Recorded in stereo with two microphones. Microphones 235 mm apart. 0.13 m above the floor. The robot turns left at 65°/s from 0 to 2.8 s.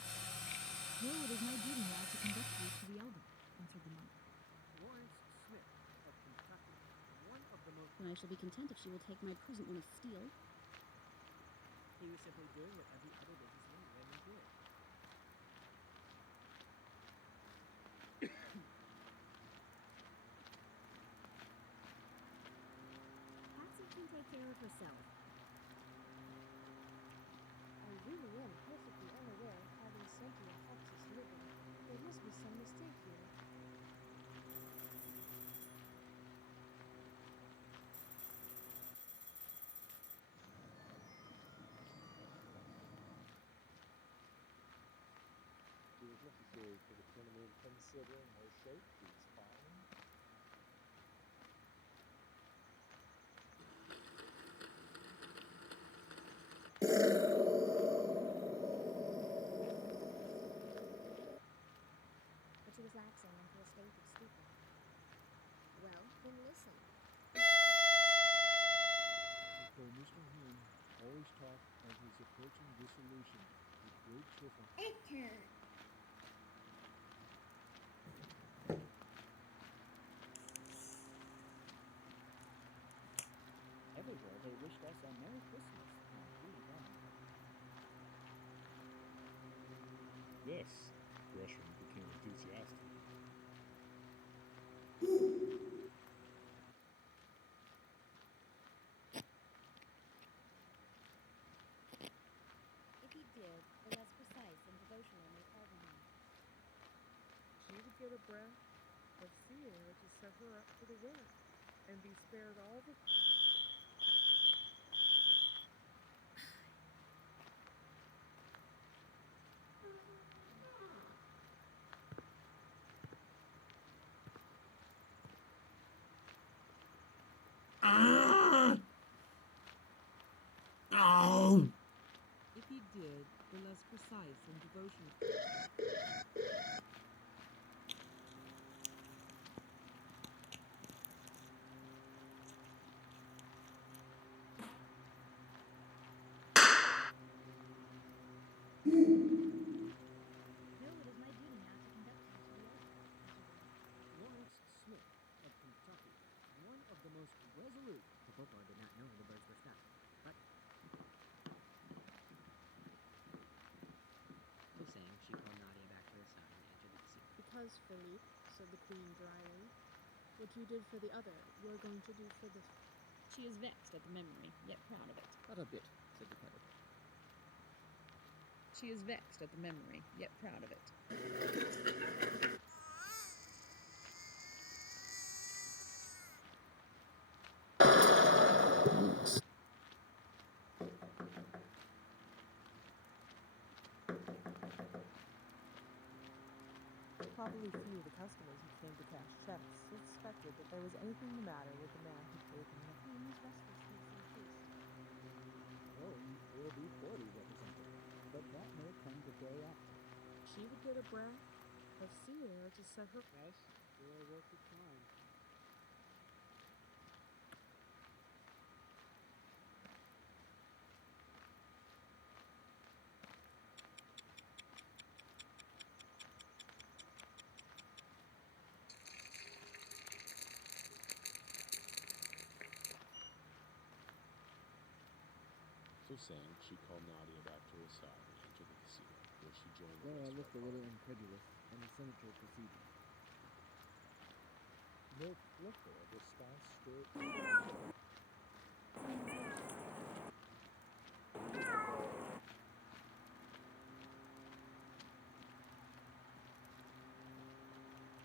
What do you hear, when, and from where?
1.0 s a woman speaking: 15° right (ahead or behind); by 4.1 s 10° right (ahead or behind)
4.7 s a man speaking: 85° right
8.0 s a woman speaking: 20° left (ahead or behind)
12.0 s a man speaking: 80° right
18.2 s a cough: 40° left (ahead or behind)
23.6 s a woman speaking: 80° right
27.8 s a woman speaking: 35° left (ahead or behind)
34.5 s a bell: 50° right (ahead or behind)
40.3 s a phone ringing: 15° left (ahead or behind)
46.0 s a man speaking: 15° right (ahead or behind)
47.6 s a man speaking: 30° left (ahead or behind)
53.6 s a blender: 75° right (ahead or behind)
56.8 s an explosion: 15° right (ahead or behind)
62.7 s a woman speaking: 35° right (ahead or behind)
65.7 s a woman speaking: 65° right (ahead or behind)
67.3 s a violin: 5° right (ahead or behind)
69.6 s a man speaking: 35° right (ahead or behind)
74.8 s a child speaking: 30° left (ahead or behind)
78.1 s a doorbell: 10° right (ahead or behind)
80.3 s tape being pulled: 25° left (ahead or behind)
84.0 s a man speaking: 25° right (ahead or behind)
90.4 s a man speaking: 40° right (ahead or behind)
95.0 s a shout: 15° left (ahead or behind)
99.1 s tape being pulled: 35° right (ahead or behind)
103.0 s a woman speaking: 30° left (ahead or behind)
107.6 s a woman speaking: 5° right (ahead or behind)
113.1 s a fire alarm: 15° left (ahead or behind)
116.3 s whispering: 55° left (ahead or behind)
119.8 s a squeak: 70° right (ahead or behind)
122.1 s footsteps: 60° right (ahead or behind); by 127.6 s 75° right (ahead or behind)
127.8 s a shout: 30° left (ahead or behind)
132.6 s a woman speaking: 25° left (ahead or behind)
135.2 s an alarm: 40° right (ahead or behind)
137.9 s tearing paper: 30° right (ahead or behind)
144.6 s a snare drum: centre (ahead or behind)
146.6 s a clap: centre (ahead or behind)
148.8 s a shout: 45° right (ahead or behind)
150.8 s a woman speaking: 60° right (ahead or behind)
154.1 s a man speaking: 70° right (ahead or behind)
158.3 s a man speaking: 80° right
160.8 s tapping: 65° right (ahead or behind)
164.8 s a man speaking: 85° right
167.4 s a woman speaking: 55° right (ahead or behind)
173.3 s a woman speaking: 65° right (ahead or behind)
175.5 s a man speaking: 20° right (ahead or behind)
178.7 s a woman speaking: 35° left (ahead or behind)
181.1 s dishes clattering: 40° right (ahead or behind)
182.7 s a baby crying: 65° right (ahead or behind)
187.8 s a drill: 55° right (ahead or behind)
190.8 s knocking: centre (ahead or behind)
197.4 s a woman speaking: 10° left (ahead or behind)
203.1 s a woman speaking: 5° left (ahead or behind)
205.9 s a man speaking: 25° left (ahead or behind)
210.5 s a woman speaking: 70° left (ahead or behind)
213.3 s a man speaking: 40° right (ahead or behind)
217.5 s a clap: 70° right (ahead or behind)
223.8 s ticking: 50° right (ahead or behind)
228.9 s frying: 50° left (ahead or behind)
233.1 s a sliding door: 45° left (ahead or behind)
236.1 s a man speaking: 20° left (ahead or behind)
240.0 s a man speaking: 45° right (ahead or behind)
245.1 s a man speaking: 45° left (ahead or behind)
247.2 s a cat meowing: 10° right (ahead or behind)